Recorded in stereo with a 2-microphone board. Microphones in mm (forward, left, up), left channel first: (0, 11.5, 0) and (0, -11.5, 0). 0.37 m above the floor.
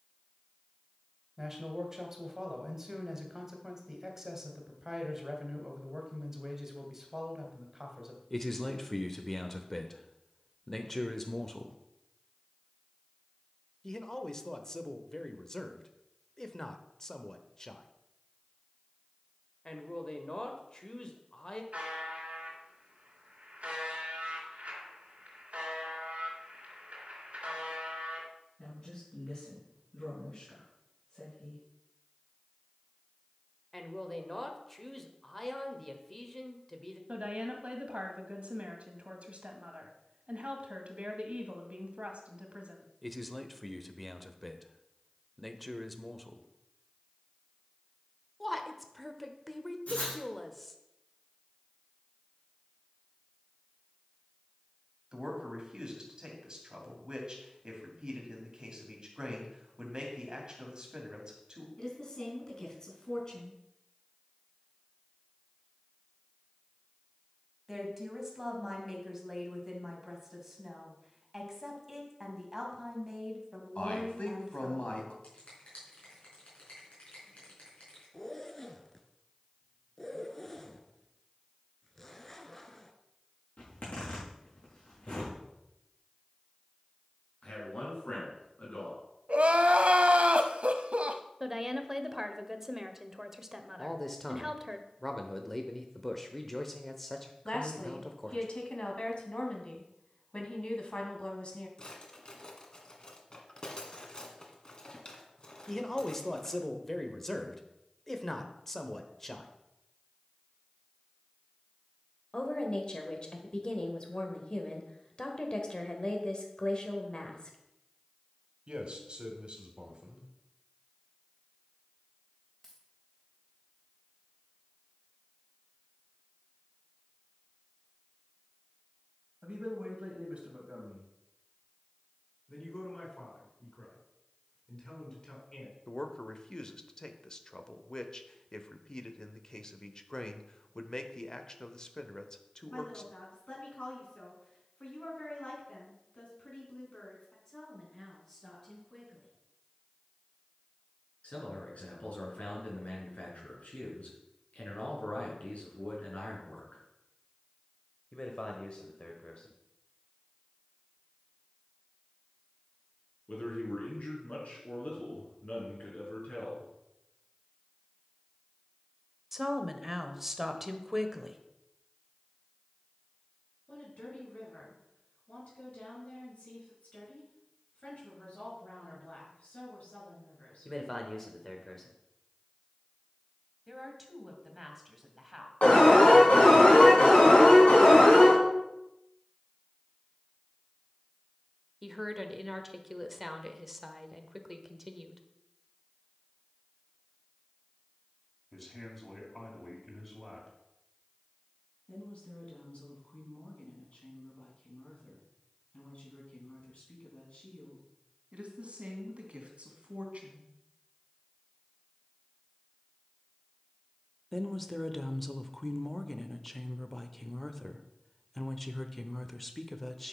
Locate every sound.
1.4 s a man speaking: 15° right (ahead or behind), 2 m
8.3 s a man speaking: 15° left (ahead or behind), 0.8 m
13.8 s a man speaking: 25° left (ahead or behind), 0.9 m
19.6 s a man speaking: 35° left (ahead or behind), 1.1 m
21.7 s a buzzer: 75° right (ahead or behind), 3 m
28.6 s a woman speaking: 45° left (ahead or behind), 4 m
33.7 s a man speaking: 10° left (ahead or behind), 1.3 m
37.1 s a woman speaking: 65° right (ahead or behind), 1.9 m
43.0 s a man speaking: centre (ahead or behind), 0.9 m
48.4 s a woman speaking: 5° left (ahead or behind), 1.1 m
49.9 s writing: 70° left (ahead or behind), 4 m
55.1 s a man speaking: 35° right (ahead or behind), 3 m
61.8 s a woman speaking: 30° left (ahead or behind), 4.5 m
67.7 s a woman speaking: 10° right (ahead or behind), 3 m
73.8 s a man speaking: 60° left (ahead or behind), 2.5 m
75.2 s a finger snap: 65° left (ahead or behind), 4.5 m
78.1 s a zipper: 15° left (ahead or behind), 1.0 m
83.6 s a zipper: 85° left, 6 m
87.4 s a man speaking: 70° left (ahead or behind), 4.5 m
89.3 s crying: 65° right (ahead or behind), 0.8 m
91.4 s a woman speaking: 15° right (ahead or behind), 1.1 m
93.8 s a man speaking: 10° left (ahead or behind), 0.8 m
97.5 s a woman speaking: 50° left (ahead or behind), 2 m
101.8 s a drawer: 40° left (ahead or behind), 1.6 m
105.7 s a man speaking: 15° left (ahead or behind), 1.2 m
112.3 s a woman speaking: 40° left (ahead or behind), 1.6 m
118.7 s a man speaking: 45° right (ahead or behind), 2.0 m
122.6 s a dropped coin: 10° left (ahead or behind), 4 m
129.4 s a man speaking: 60° right (ahead or behind), 2.5 m
132.5 s a man speaking: 35° left (ahead or behind), 4.5 m
135.9 s a man speaking: 30° left (ahead or behind), 0.9 m
142.7 s a woman speaking: 65° left (ahead or behind), 4 m
147.4 s a woman speaking: 15° left (ahead or behind), 3.5 m
151.2 s a man speaking: 80° left, 4 m
158.1 s a man speaking: 45° left (ahead or behind), 1.2 m
163.3 s a man speaking: 75° left (ahead or behind), 4.5 m
169.3 s a woman speaking: 15° right (ahead or behind), 1.1 m
173.7 s a woman speaking: 80° left, 6 m
180.7 s a man speaking: 20° left (ahead or behind), 1.3 m
183.7 s a woman speaking: 5° right (ahead or behind), 2.5 m
185.6 s an alarm: 70° left (ahead or behind), 4.5 m
191.8 s a woman speaking: 10° right (ahead or behind), 1.0 m
198.5 s a man speaking: 15° left (ahead or behind), 2.5 m
201.9 s a woman speaking: 55° left (ahead or behind), 4 m
208.3 s a woman speaking: 65° right (ahead or behind), 2.5 m
214.3 s a woman speaking: 5° left (ahead or behind), 0.8 m